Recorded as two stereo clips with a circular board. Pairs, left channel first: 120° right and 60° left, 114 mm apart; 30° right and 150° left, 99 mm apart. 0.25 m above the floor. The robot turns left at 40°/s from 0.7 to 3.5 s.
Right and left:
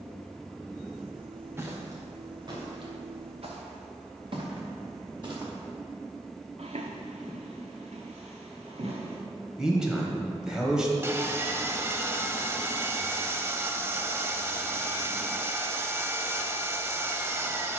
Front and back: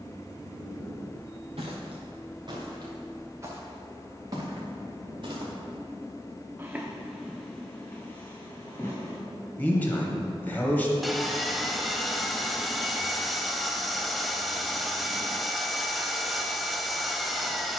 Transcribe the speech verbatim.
Meantime, the hellish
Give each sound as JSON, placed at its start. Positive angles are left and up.
{"t": 1.6, "sound": "footsteps", "azimuth_deg": 130, "distance_m": 1.6}
{"t": 6.6, "sound": "footsteps", "azimuth_deg": 85, "distance_m": 0.9}
{"t": 9.6, "sound": "a man speaking", "azimuth_deg": -10, "distance_m": 1.0}
{"t": 11.0, "sound": "sawing", "azimuth_deg": 60, "distance_m": 0.5}